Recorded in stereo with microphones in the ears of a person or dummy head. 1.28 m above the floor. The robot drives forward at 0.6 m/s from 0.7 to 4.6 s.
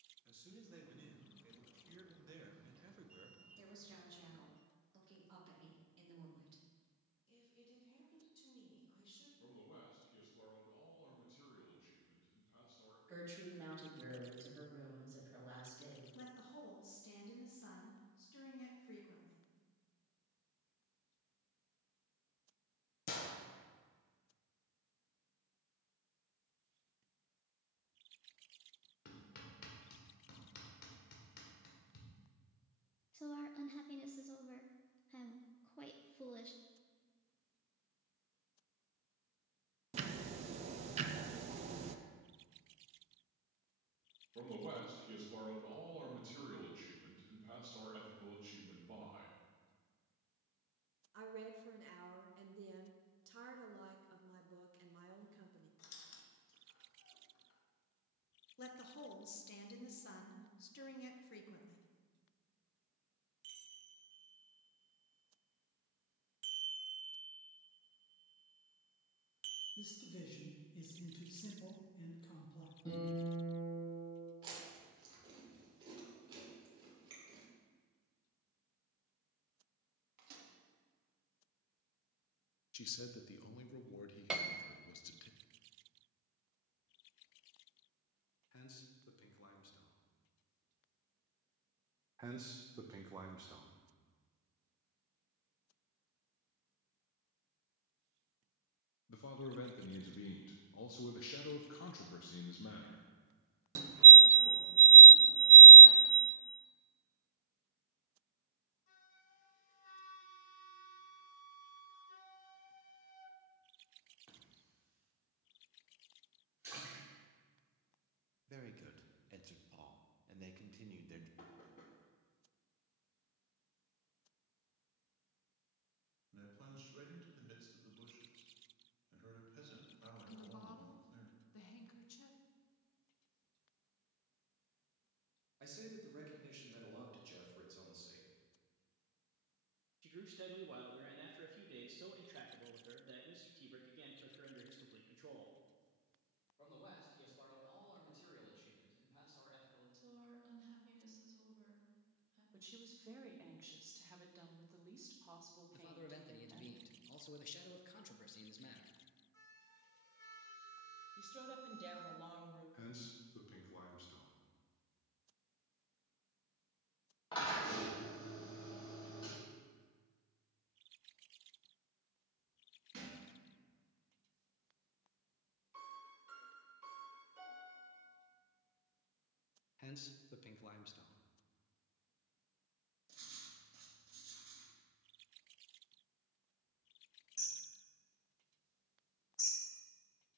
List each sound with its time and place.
0.2 s a man speaking: 10° right (ahead or behind), 2 m; by 3.4 s 40° right (ahead or behind), 0.5 m
3.6 s a woman speaking: 20° right (ahead or behind), 3 m; by 6.6 s 30° right (ahead or behind), 2.5 m
7.3 s a woman speaking: 35° left (ahead or behind), 3.5 m
9.4 s a man speaking: 70° left (ahead or behind), 1.3 m
13.1 s a woman speaking: 15° right (ahead or behind), 3 m
16.1 s a woman speaking: 70° left (ahead or behind), 1.1 m
23.1 s a gunshot: 50° left (ahead or behind), 1.1 m
29.1 s hammering: 55° left (ahead or behind), 1.5 m
33.1 s a woman speaking: 5° left (ahead or behind), 0.5 m
39.9 s ticking: 30° right (ahead or behind), 0.5 m
44.4 s a man speaking: 40° right (ahead or behind), 1.7 m
51.1 s a woman speaking: 55° right (ahead or behind), 0.6 m
55.8 s a squeak: 80° left, 1.1 m
58.6 s a woman speaking: 55° left (ahead or behind), 0.9 m
63.4 s a chime: 75° right (ahead or behind), 1.0 m
69.8 s a man speaking: 25° left (ahead or behind), 1.3 m
72.8 s a guitar: 20° left (ahead or behind), 4 m
74.4 s chewing: 25° right (ahead or behind), 2.5 m
80.2 s a microwave: 55° right (ahead or behind), 1.6 m
82.7 s a man speaking: 70° left (ahead or behind), 0.6 m
84.3 s a piano: 5° right (ahead or behind), 0.6 m
88.5 s a man speaking: 70° left (ahead or behind), 1.0 m
92.2 s a man speaking: 25° right (ahead or behind), 0.5 m
99.1 s a man speaking: 65° left (ahead or behind), 0.5 m
103.8 s a fire alarm: 15° right (ahead or behind), 1.3 m
108.9 s a flute: 40° left (ahead or behind), 0.7 m
114.3 s a splash: 15° right (ahead or behind), 1.7 m
118.5 s a man speaking: 50° right (ahead or behind), 0.7 m
121.4 s knocking: 45° left (ahead or behind), 1.2 m
126.3 s a man speaking: 70° right (ahead or behind), 1.5 m
130.3 s a woman speaking: 75° left (ahead or behind), 0.6 m
135.6 s a man speaking: 55° right (ahead or behind), 1.9 m
140.0 s a man speaking: 80° right, 1.0 m
146.6 s a man speaking: 30° left (ahead or behind), 4 m
149.9 s a woman speaking: 40° right (ahead or behind), 2.5 m
152.5 s a woman speaking: 15° right (ahead or behind), 1.1 m
155.7 s a man speaking: 45° left (ahead or behind), 0.7 m
159.3 s a flute: 15° left (ahead or behind), 0.8 m
161.2 s a woman speaking: 5° right (ahead or behind), 1.3 m
162.7 s a man speaking: 75° left (ahead or behind), 0.9 m
167.3 s a drill: 25° left (ahead or behind), 2 m
172.9 s a thud: 40° right (ahead or behind), 3.5 m
175.7 s a piano: 15° right (ahead or behind), 2.5 m
179.8 s a man speaking: 50° left (ahead or behind), 0.6 m
183.1 s writing: 50° right (ahead or behind), 2.5 m
187.4 s hammering: 15° left (ahead or behind), 4 m